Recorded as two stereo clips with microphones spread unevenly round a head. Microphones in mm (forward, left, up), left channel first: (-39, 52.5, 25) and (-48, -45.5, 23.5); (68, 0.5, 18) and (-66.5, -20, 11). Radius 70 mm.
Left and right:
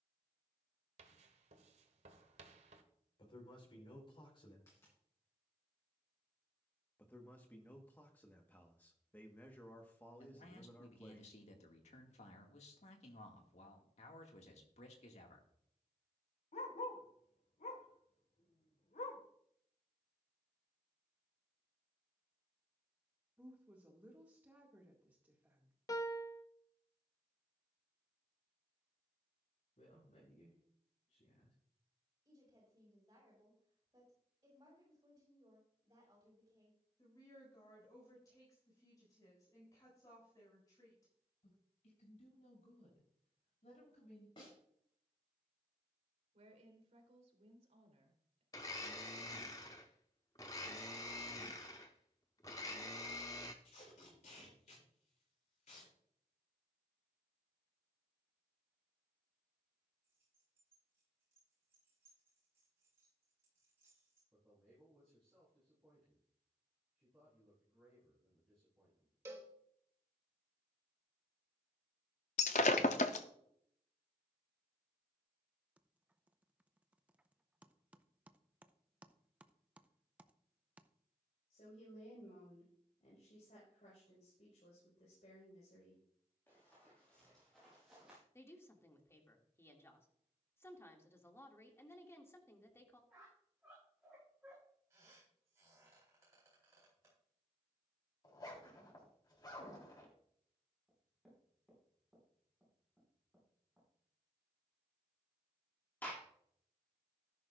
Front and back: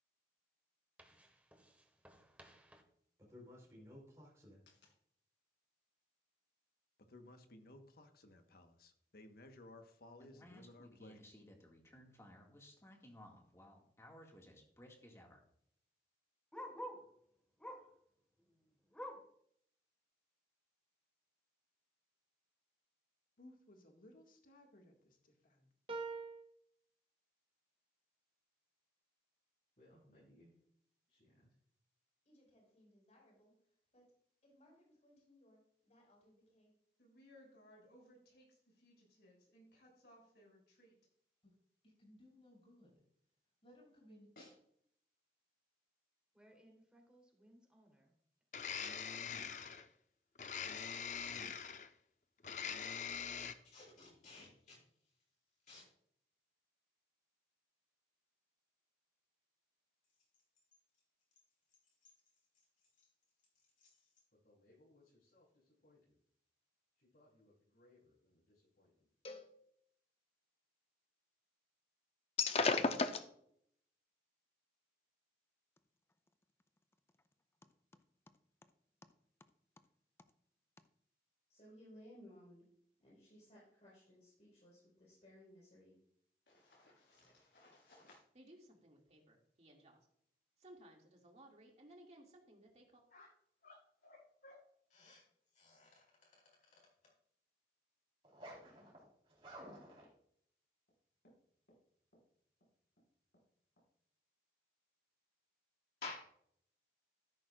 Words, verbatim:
But there must be no clocks in it. But there must be no clocks in that palace. They measure our follies and limit our plays. At last, we began to see that the return fire was slacking off, while ours was as brisk as ever. Booth was a little staggered at this defense. Well, Maggie, she asked. Egypt had seemed desirable, but if Margaret was going to New York, that altered the case. The rear guard overtakes the fugitives and cuts off their retreat. But it can do no good. Let him come in. Wherein Freckles wins honor. But though Mabel was herself disappointed, she thought he looked graver than the disappointment. So he lay and moaned, and she sat crushed and speechless with despairing misery. They do something with paper, he and Joss. Sometimes it is a lottery, and then again something that they call...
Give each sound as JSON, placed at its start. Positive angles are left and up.
{"t": 1.0, "sound": "writing", "azimuth_deg": -90, "distance_m": 1.1}
{"t": 3.2, "sound": "a man speaking", "azimuth_deg": 120, "distance_m": 4.0}
{"t": 4.7, "sound": "a dropped coin", "azimuth_deg": 10, "distance_m": 2.5}
{"t": 7.0, "sound": "a man speaking", "azimuth_deg": 10, "distance_m": 1.3}
{"t": 10.2, "sound": "a man speaking", "azimuth_deg": 80, "distance_m": 2.0}
{"t": 16.5, "sound": "a dog barking", "azimuth_deg": 90, "distance_m": 1.6}
{"t": 23.4, "sound": "a woman speaking", "azimuth_deg": -20, "distance_m": 2.0}
{"t": 25.9, "sound": "a piano", "azimuth_deg": 140, "distance_m": 1.2}
{"t": 29.8, "sound": "a man speaking", "azimuth_deg": 50, "distance_m": 7.0}
{"t": 32.2, "sound": "a woman speaking", "azimuth_deg": -35, "distance_m": 5.5}
{"t": 37.0, "sound": "a woman speaking", "azimuth_deg": 20, "distance_m": 6.0}
{"t": 41.4, "sound": "a woman speaking", "azimuth_deg": 65, "distance_m": 7.5}
{"t": 44.4, "sound": "a snare drum", "azimuth_deg": 30, "distance_m": 6.5}
{"t": 46.3, "sound": "a woman speaking", "azimuth_deg": -90, "distance_m": 3.5}
{"t": 48.5, "sound": "a blender", "azimuth_deg": 25, "distance_m": 0.6}
{"t": 53.6, "sound": "tape being pulled", "azimuth_deg": 50, "distance_m": 7.0}
{"t": 60.0, "sound": "keys jangling", "azimuth_deg": -25, "distance_m": 5.0}
{"t": 64.3, "sound": "a man speaking", "azimuth_deg": -10, "distance_m": 7.0}
{"t": 69.2, "sound": "a cowbell", "azimuth_deg": -35, "distance_m": 1.3}
{"t": 72.4, "sound": "breaking glass", "azimuth_deg": 55, "distance_m": 0.7}
{"t": 75.8, "sound": "typing on a keyboard", "azimuth_deg": -45, "distance_m": 0.6}
{"t": 81.5, "sound": "a woman speaking", "azimuth_deg": 55, "distance_m": 5.0}
{"t": 86.5, "sound": "running footsteps", "azimuth_deg": 10, "distance_m": 6.0}
{"t": 88.3, "sound": "a woman speaking", "azimuth_deg": 150, "distance_m": 2.0}
{"t": 93.1, "sound": "a squeak", "azimuth_deg": -10, "distance_m": 7.5}
{"t": 94.9, "sound": "a squeak", "azimuth_deg": -25, "distance_m": 4.5}
{"t": 98.2, "sound": "a zipper", "azimuth_deg": 135, "distance_m": 4.0}
{"t": 100.9, "sound": "knocking", "azimuth_deg": -5, "distance_m": 5.5}
{"t": 106.0, "sound": "a gunshot", "azimuth_deg": 10, "distance_m": 2.5}